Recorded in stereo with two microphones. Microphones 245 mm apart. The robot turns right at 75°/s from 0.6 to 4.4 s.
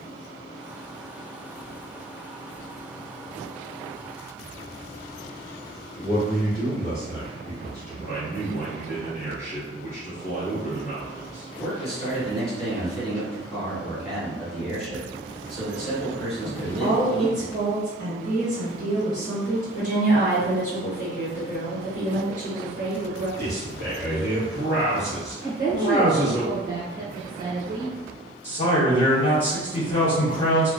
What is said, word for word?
What were you doing last night? He questioned. Finding blanket in an airship in which to fly over the mountains. Work has started the next day on fitting up the car or cabin of the airship, so that several persons could live. All its faults and these and deal with something. Virginia eyed the miserable figure of the girl, the feeling that she was afraid would grow. This beggar here brouses. Brouses over. Excitedly. Sire, there are not sixty thousand crowns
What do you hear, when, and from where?
6.0 s a man speaking: 15° left (ahead or behind), 1.1 m
8.0 s a man speaking: 35° left (ahead or behind), 1.5 m
11.6 s a man speaking: 25° left (ahead or behind), 1.8 m
16.4 s a woman speaking: 10° left (ahead or behind), 1.9 m
19.8 s a woman speaking: 40° left (ahead or behind), 1.8 m
23.4 s a man speaking: 15° left (ahead or behind), 1.5 m
25.4 s a woman speaking: 15° right (ahead or behind), 1.1 m
28.4 s a man speaking: 25° left (ahead or behind), 1.6 m